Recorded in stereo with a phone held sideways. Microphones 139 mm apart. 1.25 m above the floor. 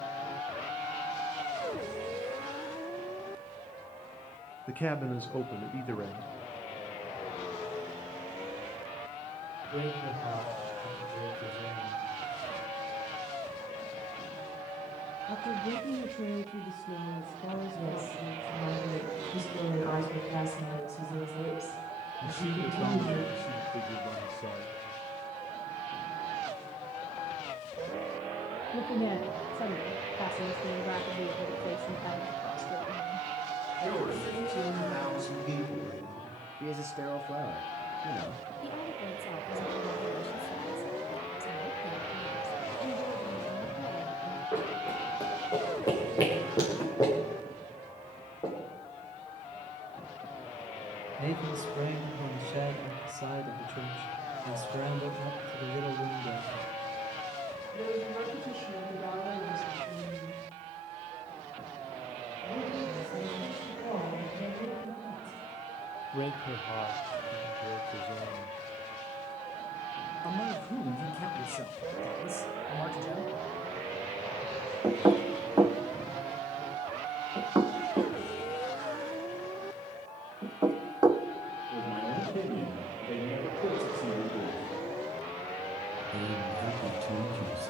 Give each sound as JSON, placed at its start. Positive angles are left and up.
{"t": 4.7, "sound": "a man speaking", "side_deg": 15, "distance_m": 0.6}
{"t": 9.7, "sound": "a man speaking", "side_deg": -45, "distance_m": 3.0}
{"t": 15.3, "sound": "a woman speaking", "side_deg": 70, "distance_m": 1.0}
{"t": 17.7, "sound": "a woman speaking", "side_deg": 25, "distance_m": 7.5}
{"t": 22.2, "sound": "a man speaking", "side_deg": 45, "distance_m": 0.8}
{"t": 28.7, "sound": "a woman speaking", "side_deg": 30, "distance_m": 0.7}
{"t": 33.8, "sound": "a man speaking", "side_deg": 0, "distance_m": 7.5}
{"t": 36.6, "sound": "a man speaking", "side_deg": -20, "distance_m": 0.7}
{"t": 38.6, "sound": "a woman speaking", "side_deg": 45, "distance_m": 0.8}
{"t": 44.5, "sound": "running footsteps", "side_deg": 20, "distance_m": 6.0}
{"t": 51.2, "sound": "a man speaking", "side_deg": -65, "distance_m": 1.6}
{"t": 57.7, "sound": "a woman speaking", "side_deg": -10, "distance_m": 9.0}
{"t": 62.4, "sound": "a woman speaking", "side_deg": 35, "distance_m": 9.0}
{"t": 66.1, "sound": "a man speaking", "side_deg": 45, "distance_m": 0.5}
{"t": 70.2, "sound": "a man speaking", "side_deg": 15, "distance_m": 1.3}
{"t": 74.8, "sound": "knocking", "side_deg": -30, "distance_m": 0.7}
{"t": 81.7, "sound": "a man speaking", "side_deg": 45, "distance_m": 6.0}
{"t": 86.1, "sound": "a man speaking", "side_deg": -50, "distance_m": 1.8}